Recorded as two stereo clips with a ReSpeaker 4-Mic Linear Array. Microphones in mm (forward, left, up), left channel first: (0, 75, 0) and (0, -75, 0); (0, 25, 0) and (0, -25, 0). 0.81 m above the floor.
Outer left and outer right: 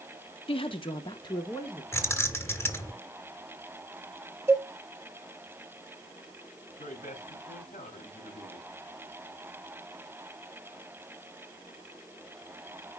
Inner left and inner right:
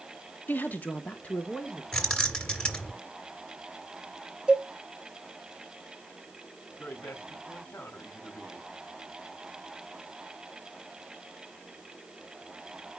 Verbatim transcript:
He had to draw back to avoid it. Very best encounter.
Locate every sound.
0.5 s a woman speaking: 40° left (ahead or behind), 1.0 m; by 1.8 s 25° left (ahead or behind), 1.8 m
1.9 s keys jangling: 15° left (ahead or behind), 1.4 m
4.5 s a cowbell: 20° right (ahead or behind), 2.0 m
6.8 s a man speaking: 65° left (ahead or behind), 4 m